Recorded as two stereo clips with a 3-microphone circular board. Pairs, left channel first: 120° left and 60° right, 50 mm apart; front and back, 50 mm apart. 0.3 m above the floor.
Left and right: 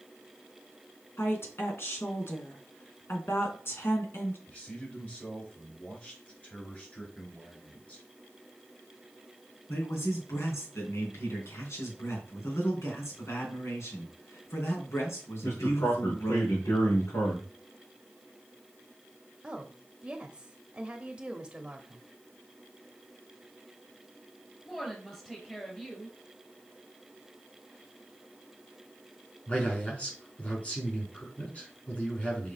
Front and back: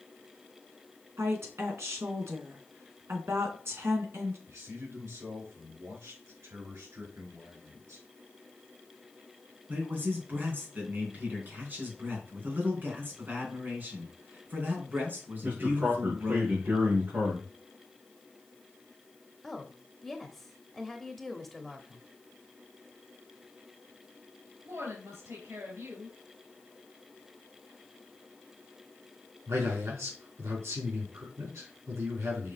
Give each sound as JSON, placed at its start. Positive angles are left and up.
{"t": 1.2, "sound": "a woman speaking", "azimuth_deg": 155, "distance_m": 2.5}
{"t": 4.5, "sound": "a man speaking", "azimuth_deg": -175, "distance_m": 5.0}
{"t": 9.7, "sound": "a man speaking", "azimuth_deg": 135, "distance_m": 4.0}
{"t": 15.4, "sound": "a man speaking", "azimuth_deg": 135, "distance_m": 4.0}
{"t": 19.4, "sound": "a woman speaking", "azimuth_deg": -85, "distance_m": 1.0}
{"t": 24.6, "sound": "a woman speaking", "azimuth_deg": -160, "distance_m": 5.0}
{"t": 29.5, "sound": "a man speaking", "azimuth_deg": -175, "distance_m": 4.0}